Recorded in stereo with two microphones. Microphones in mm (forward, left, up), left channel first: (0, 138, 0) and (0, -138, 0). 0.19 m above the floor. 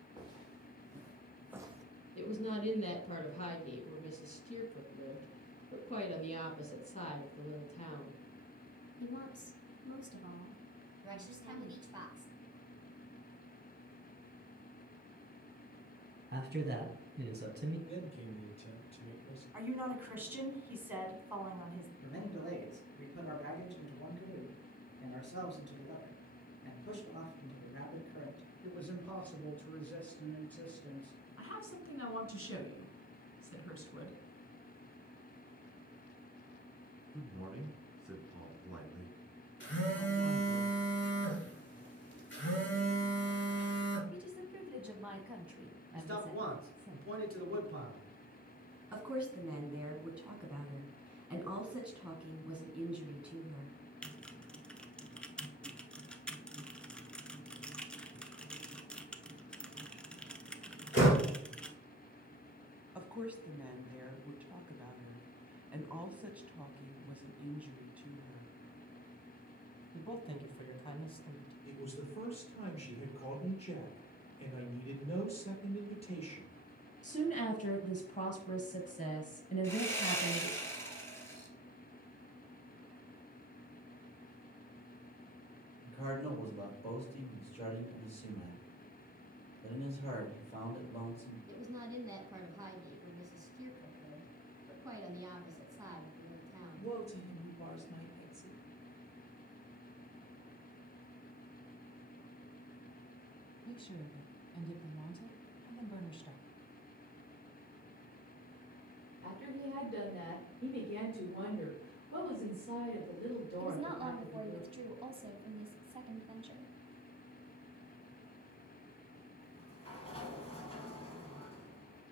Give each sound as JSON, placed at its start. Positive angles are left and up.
{"t": 0.2, "sound": "footsteps", "side_deg": 15, "distance_m": 2.5}
{"t": 2.1, "sound": "a woman speaking", "side_deg": 25, "distance_m": 1.9}
{"t": 9.0, "sound": "a woman speaking", "side_deg": 40, "distance_m": 1.3}
{"t": 11.0, "sound": "a woman speaking", "side_deg": -15, "distance_m": 1.7}
{"t": 16.3, "sound": "a man speaking", "side_deg": -40, "distance_m": 2.0}
{"t": 17.9, "sound": "a man speaking", "side_deg": 20, "distance_m": 3.5}
{"t": 19.5, "sound": "a woman speaking", "side_deg": -10, "distance_m": 1.8}
{"t": 22.0, "sound": "a man speaking", "side_deg": 40, "distance_m": 3.0}
{"t": 28.6, "sound": "a man speaking", "side_deg": 5, "distance_m": 2.5}
{"t": 31.4, "sound": "a woman speaking", "side_deg": 55, "distance_m": 1.9}
{"t": 37.1, "sound": "a man speaking", "side_deg": -5, "distance_m": 2.5}
{"t": 39.6, "sound": "a phone buzzing", "side_deg": 45, "distance_m": 2.5}
{"t": 44.1, "sound": "a woman speaking", "side_deg": -5, "distance_m": 1.1}
{"t": 45.9, "sound": "a man speaking", "side_deg": -35, "distance_m": 1.6}
{"t": 48.9, "sound": "a woman speaking", "side_deg": -5, "distance_m": 2.5}
{"t": 54.0, "sound": "typing on a keyboard", "side_deg": 5, "distance_m": 0.6}
{"t": 60.9, "sound": "a door slam", "side_deg": 40, "distance_m": 3.0}
{"t": 63.0, "sound": "a woman speaking", "side_deg": -5, "distance_m": 1.0}
{"t": 69.9, "sound": "a man speaking", "side_deg": 20, "distance_m": 1.1}
{"t": 71.7, "sound": "a man speaking", "side_deg": 20, "distance_m": 3.0}
{"t": 77.0, "sound": "a woman speaking", "side_deg": 30, "distance_m": 1.2}
{"t": 79.6, "sound": "sawing", "side_deg": 10, "distance_m": 2.5}
{"t": 85.8, "sound": "a man speaking", "side_deg": 20, "distance_m": 4.0}
{"t": 91.5, "sound": "a woman speaking", "side_deg": -15, "distance_m": 2.0}
{"t": 96.8, "sound": "a woman speaking", "side_deg": 25, "distance_m": 3.0}
{"t": 103.7, "sound": "a woman speaking", "side_deg": 20, "distance_m": 1.1}
{"t": 109.2, "sound": "a woman speaking", "side_deg": 40, "distance_m": 3.0}
{"t": 113.6, "sound": "a woman speaking", "side_deg": -20, "distance_m": 1.2}
{"t": 119.4, "sound": "a sliding door", "side_deg": 20, "distance_m": 1.4}